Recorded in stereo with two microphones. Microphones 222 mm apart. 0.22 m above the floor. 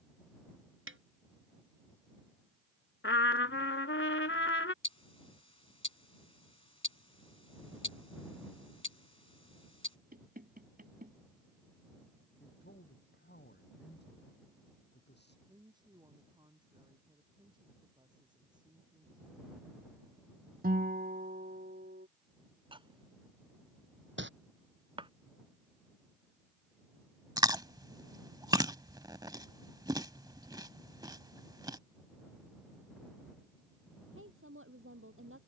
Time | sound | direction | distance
0.9 | a snare drum | 70° right (ahead or behind) | ?
3.0 | a trumpet | 65° left (ahead or behind) | ?
4.8 | ticking | 25° left (ahead or behind) | ?
10.1 | knocking | 40° right (ahead or behind) | ?
12.4 | a man speaking | 50° left (ahead or behind) | ?
15.5 | a woman speaking | 20° right (ahead or behind) | ?
20.6 | a guitar | 45° right (ahead or behind) | ?
22.7 | cutlery clinking | 25° right (ahead or behind) | ?
24.2 | crumpling | 55° right (ahead or behind) | ?
27.4 | chewing | 20° right (ahead or behind) | ?
34.1 | a woman speaking | 70° right (ahead or behind) | ?